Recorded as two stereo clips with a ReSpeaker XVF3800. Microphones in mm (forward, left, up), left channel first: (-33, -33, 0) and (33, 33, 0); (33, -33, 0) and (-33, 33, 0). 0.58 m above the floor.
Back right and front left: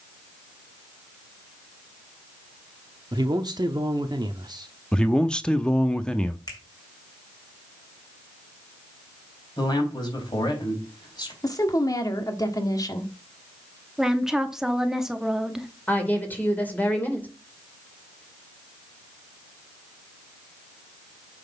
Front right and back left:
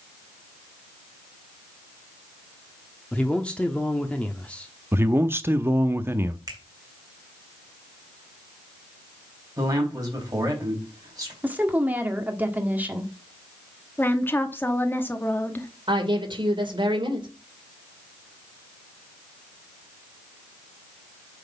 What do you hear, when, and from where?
3.1 s a man speaking: 30° left, 0.8 m
4.9 s a man speaking: 155° left, 0.6 m
6.5 s a finger snap: straight behind, 3 m
9.6 s a man speaking: 175° right, 4 m
11.4 s a woman speaking: 160° right, 1.4 m
14.0 s a woman speaking: 30° right, 0.9 m
15.9 s a woman speaking: 155° left, 2.5 m